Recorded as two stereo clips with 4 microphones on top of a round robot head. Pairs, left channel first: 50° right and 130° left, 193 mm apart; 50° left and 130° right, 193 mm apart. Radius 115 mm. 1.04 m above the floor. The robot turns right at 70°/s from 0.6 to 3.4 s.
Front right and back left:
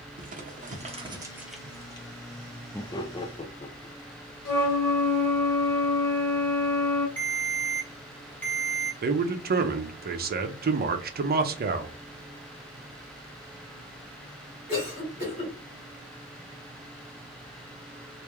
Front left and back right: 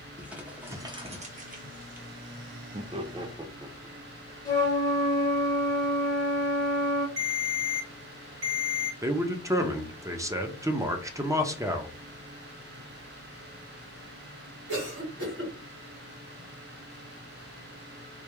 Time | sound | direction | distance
0.2 | crumpling | 150° left | 1.0 m
2.7 | laughter | 120° right | 0.5 m
4.5 | a flute | 25° right | 1.2 m
7.2 | a ringtone | 135° right | 1.7 m
9.0 | a man speaking | 160° left | 0.7 m
14.7 | a cough | 110° right | 2.5 m